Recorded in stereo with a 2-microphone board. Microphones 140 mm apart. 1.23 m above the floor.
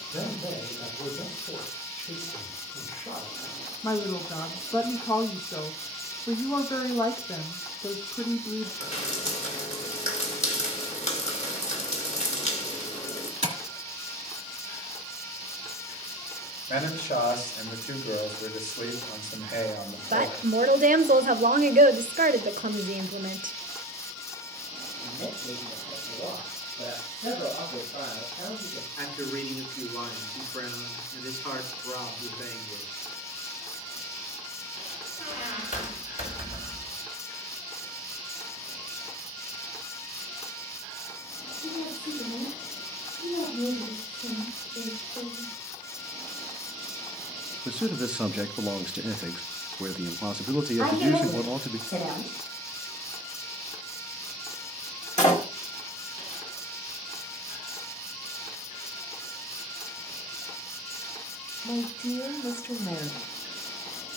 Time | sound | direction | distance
0.1 | a man speaking | 50° left (ahead or behind) | 5.5 m
3.8 | a woman speaking | 25° left (ahead or behind) | 1.1 m
8.8 | dripping | 55° left (ahead or behind) | 2 m
13.4 | tapping | 50° right (ahead or behind) | 1.9 m
16.7 | a man speaking | 85° left | 3 m
20.1 | a woman speaking | 75° right (ahead or behind) | 0.6 m
25.0 | a man speaking | 70° left (ahead or behind) | 7.5 m
29.0 | a man speaking | 25° left (ahead or behind) | 6 m
35.2 | a squeak | 80° left | 5.5 m
41.6 | a woman speaking | 70° left (ahead or behind) | 4.5 m
47.6 | a man speaking | 5° right (ahead or behind) | 0.6 m
50.8 | a woman speaking | 25° left (ahead or behind) | 4.5 m
55.2 | a door slam | 55° left (ahead or behind) | 1.6 m
61.6 | a woman speaking | 15° left (ahead or behind) | 1.1 m